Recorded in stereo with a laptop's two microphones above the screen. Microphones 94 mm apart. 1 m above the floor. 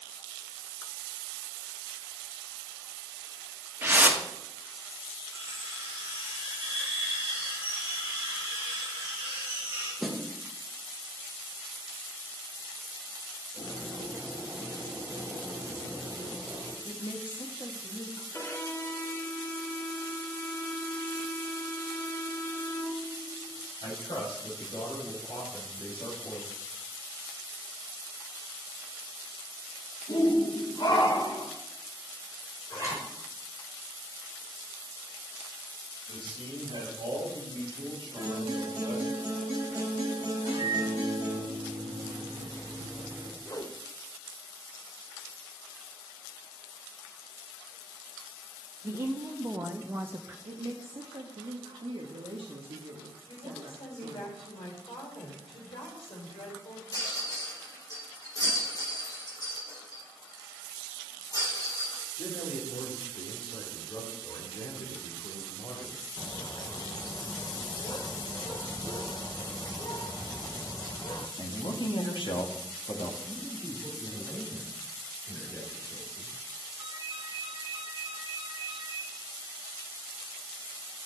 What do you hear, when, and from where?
3.8 s a whoosh: 20° right (ahead or behind), 1.5 m
5.3 s cutlery clinking: 30° right (ahead or behind), 6 m
10.0 s a snare drum: centre (ahead or behind), 1.2 m
13.6 s boiling: 25° right (ahead or behind), 3 m
16.8 s a woman speaking: 60° left (ahead or behind), 1.3 m
18.3 s a violin: 30° left (ahead or behind), 0.8 m
23.8 s a man speaking: 60° left (ahead or behind), 2.5 m
30.1 s a shout: 55° left (ahead or behind), 1.4 m
32.7 s a zipper: 35° left (ahead or behind), 4.5 m
36.1 s a man speaking: 60° right (ahead or behind), 5 m
38.1 s a guitar: 20° right (ahead or behind), 4.5 m
40.4 s a microwave: 50° right (ahead or behind), 6 m
43.4 s a whoosh: 40° left (ahead or behind), 0.6 m
48.8 s a woman speaking: 25° right (ahead or behind), 1.0 m
50.5 s a woman speaking: 75° right (ahead or behind), 1.1 m
53.3 s a woman speaking: 80° left, 4 m
56.9 s a rattle: 45° left (ahead or behind), 4 m
62.1 s a man speaking: 70° left (ahead or behind), 2.5 m
66.2 s a bird: 45° left (ahead or behind), 0.8 m
71.4 s a man speaking: 60° left (ahead or behind), 1.6 m
73.2 s a man speaking: 5° left (ahead or behind), 3 m
76.8 s a ringtone: 40° right (ahead or behind), 6.5 m